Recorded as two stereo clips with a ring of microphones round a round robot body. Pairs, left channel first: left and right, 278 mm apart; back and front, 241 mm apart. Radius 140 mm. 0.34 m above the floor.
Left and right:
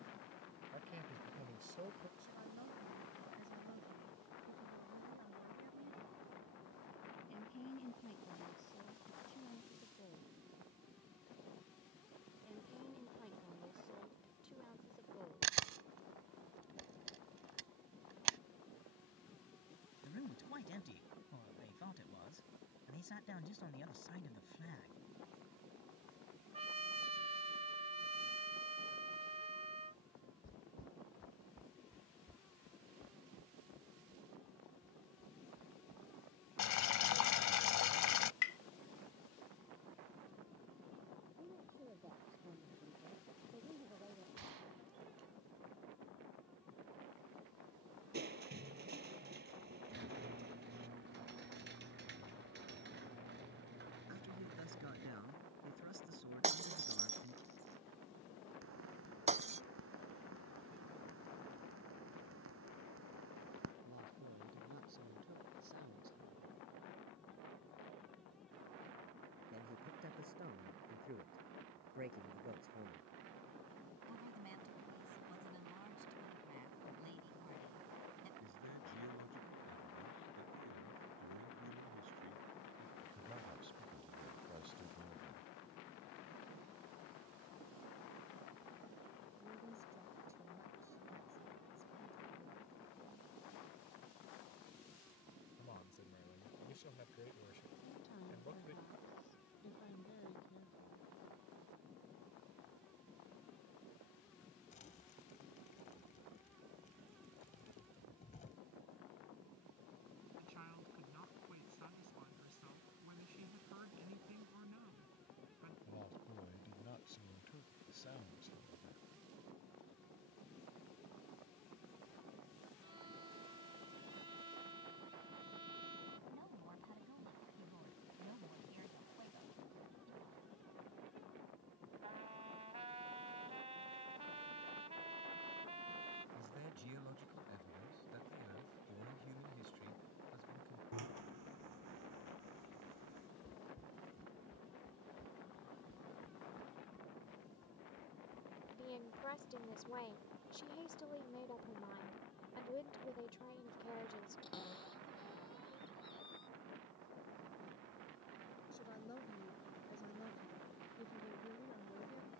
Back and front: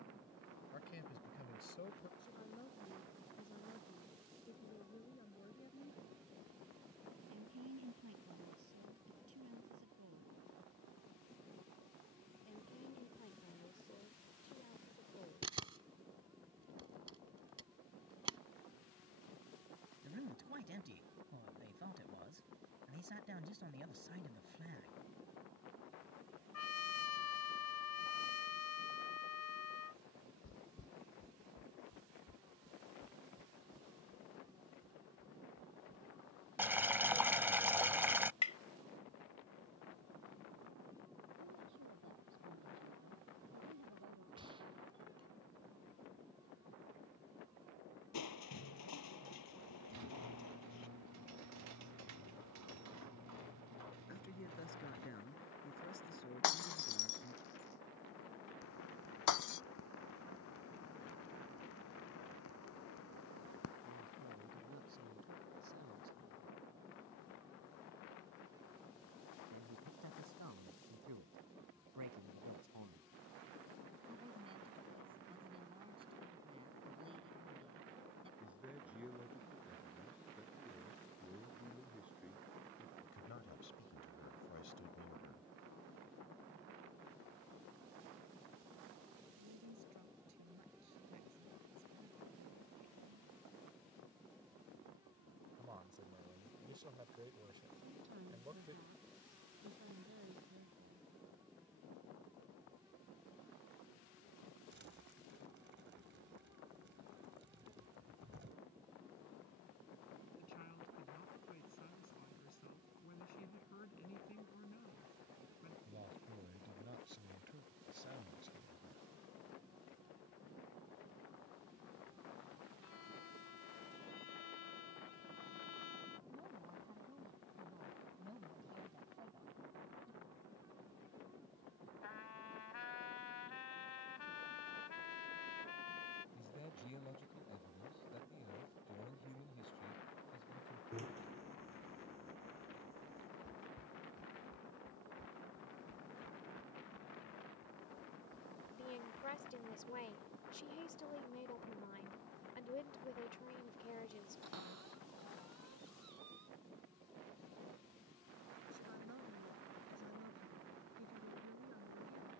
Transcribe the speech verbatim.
Our camp is becoming so per- So I love you because I love you, because you're really unworthy of me. In pain and hatefulness, so too anxious to pray. In pain and thankfulness, so two ounces of gold. The room looked quite empty, or they thought it was, and they sat down just on the other side of the flag. Breaking the goat's horn. Over the mantelpiece was an enlarged photograph of Lady Harding. Is there geological evidence that the Earth during human history... He could not help speaking to her, for I stood near them. Rubens dropped to much Come on, said Merlin. We shall have great worship. Sometimes and look that happens, if I'm very careful. Satisfy herself whether she had heard anything or no. But Lovejoy did not so interpret the sounds, however. No more had heard, he hoped. No more dared repeat. Is there geological evidence that the Earth during human history has been completely... Being pressed in this way, she hastily made up her mind, and went with a train of carriages. Should I love you as I love you, if you were really unworthy of me?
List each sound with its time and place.
0.7 s a man speaking: 145° right
2.2 s a woman speaking: 105° right
7.3 s a woman speaking: 25° left
12.4 s a woman speaking: 175° right
15.4 s a camera shutter: 75° right
20.0 s a man speaking: 40° left
26.5 s a trumpet: 160° right
30.4 s footsteps: 150° left; by 36.0 s 155° right
36.6 s boiling: 80° left
38.4 s tapping: 120° left
41.4 s a woman speaking: 10° right
44.4 s a gunshot: 75° right
48.1 s crushing: 145° right
49.9 s a squeak: 35° right
54.1 s a man speaking: 120° right
56.4 s breaking glass: 160° right
58.6 s a pop: 135° right
63.8 s a man speaking: 45° right
69.5 s a man speaking: 30° right
74.1 s a woman speaking: 70° right
78.4 s a man speaking: 85° right
83.0 s a man speaking: 160° right
89.4 s a woman speaking: 10° right
95.6 s a man speaking: 60° left
97.8 s a woman speaking: 40° left
104.7 s crumpling: 30° left
110.4 s a woman speaking: 120° right
115.8 s a man speaking: 35° left
122.8 s a violin: 160° right
126.3 s a woman speaking: 75° right
132.0 s a trumpet: 160° right
136.3 s a man speaking: 115° right
140.9 s a drill: 70° right
143.4 s footsteps: 20° right; by 148.8 s 55° right
148.7 s a woman speaking: 150° left
154.4 s a cupboard door: 15° left
158.7 s a woman speaking: 15° left